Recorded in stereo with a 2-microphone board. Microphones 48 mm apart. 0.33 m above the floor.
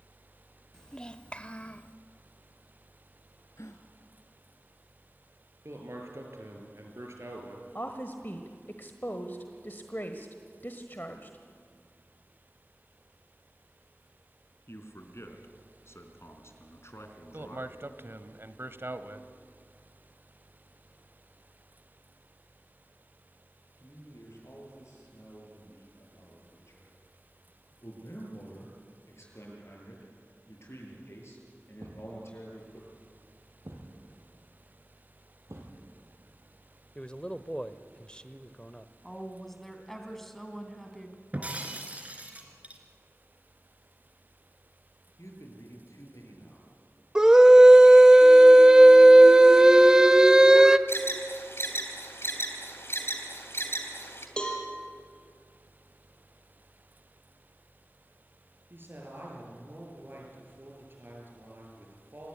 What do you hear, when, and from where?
0.7 s a child speaking: 10° left (ahead or behind), 0.6 m; by 1.9 s 25° left (ahead or behind), 0.7 m
3.6 s a gasp: 80° left, 1.9 m
5.7 s a man speaking: 65° right (ahead or behind), 5.5 m
7.8 s a woman speaking: 45° left (ahead or behind), 1.3 m
14.7 s a man speaking: 65° left (ahead or behind), 3 m
17.3 s a man speaking: 55° right (ahead or behind), 1.3 m
23.8 s a man speaking: 70° left (ahead or behind), 8.5 m
27.8 s a man speaking: 65° left (ahead or behind), 7.5 m
31.8 s a thud: 85° right, 5.5 m
37.0 s a man speaking: 20° left (ahead or behind), 0.9 m
39.0 s a woman speaking: 5° left (ahead or behind), 3 m
41.3 s breaking glass: 30° right (ahead or behind), 3 m
45.2 s a man speaking: 80° left, 6 m
47.1 s a scream: 15° right (ahead or behind), 1.0 m
50.9 s an alarm: 55° left (ahead or behind), 3 m
54.4 s a cowbell: 20° left (ahead or behind), 5 m
58.7 s a man speaking: 45° right (ahead or behind), 7 m